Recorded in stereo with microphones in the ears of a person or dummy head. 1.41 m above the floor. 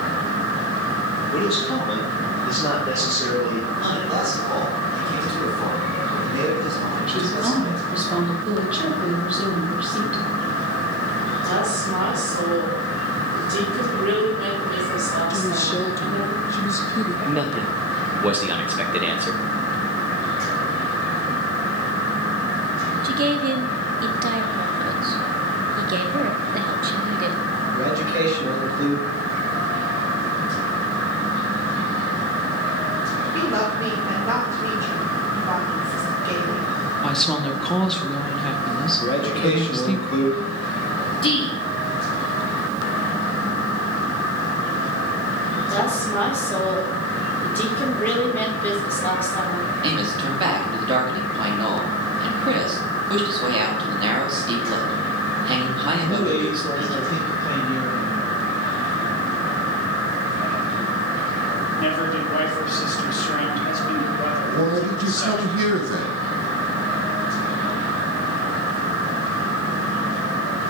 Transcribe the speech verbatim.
What is common is not necessarily unethical. Respondă plăcea pe Muzeul Universită. Das war so. Die could really make me feel something. Nothing was the unexpected answer. She gave him entire confidence. He gave her the help she needed. Your education will include. He loved me and loved me about his daily. I saw no cause for your unhappiness. Your education will include. D. Bless my soul. The deacon really meant business last summer. Amos turned back into the darkening pine knoll, and Chris pushed his way out to the narrow, steep lip, hanging high above the leaves. Never did wife or sister surround husband or brother. Why did you come here then?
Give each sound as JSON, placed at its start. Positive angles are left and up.
{"t": 1.3, "sound": "a man speaking", "side_deg": 40, "distance_m": 1.7}
{"t": 4.1, "sound": "a man speaking", "side_deg": -25, "distance_m": 3.5}
{"t": 7.1, "sound": "a woman speaking", "side_deg": -5, "distance_m": 2.0}
{"t": 11.4, "sound": "a woman speaking", "side_deg": -60, "distance_m": 2.0}
{"t": 15.3, "sound": "a woman speaking", "side_deg": 15, "distance_m": 0.5}
{"t": 17.2, "sound": "a man speaking", "side_deg": -5, "distance_m": 0.7}
{"t": 23.0, "sound": "a woman speaking", "side_deg": -50, "distance_m": 0.7}
{"t": 27.7, "sound": "a man speaking", "side_deg": -20, "distance_m": 3.0}
{"t": 33.3, "sound": "a woman speaking", "side_deg": -15, "distance_m": 1.7}
{"t": 37.0, "sound": "a woman speaking", "side_deg": 5, "distance_m": 1.0}
{"t": 39.0, "sound": "a man speaking", "side_deg": 30, "distance_m": 1.6}
{"t": 41.2, "sound": "a woman speaking", "side_deg": 30, "distance_m": 1.8}
{"t": 45.7, "sound": "a woman speaking", "side_deg": 10, "distance_m": 2.5}
{"t": 49.8, "sound": "a man speaking", "side_deg": -25, "distance_m": 2.0}
{"t": 56.0, "sound": "a man speaking", "side_deg": 15, "distance_m": 0.9}
{"t": 61.8, "sound": "a man speaking", "side_deg": 45, "distance_m": 3.0}
{"t": 64.4, "sound": "a man speaking", "side_deg": -85, "distance_m": 1.3}